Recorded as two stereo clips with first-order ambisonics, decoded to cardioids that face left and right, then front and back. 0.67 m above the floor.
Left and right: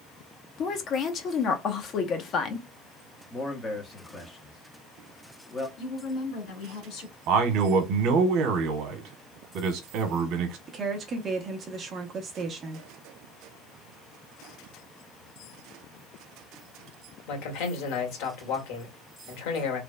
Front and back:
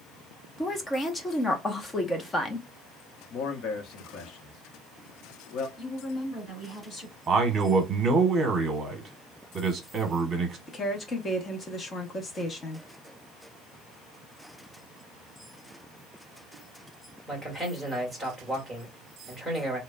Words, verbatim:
Laura's grandchildren are awfully good fun. More embarrassing questions. Well, you will remember that we had a... I know of no aerolite that has ever been... Ex the carriage conveyed him to the Shorncliffe station. My companions and I stopped walking, and turning around,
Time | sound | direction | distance
0.6 | a woman speaking | 65° left | 0.6 m
3.3 | a man speaking | 20° left | 0.8 m
5.8 | a woman speaking | 65° left | 2 m
7.3 | a man speaking | 110° right | 1.2 m
10.7 | a woman speaking | 55° right | 0.8 m
17.3 | a man speaking | 90° left | 1.5 m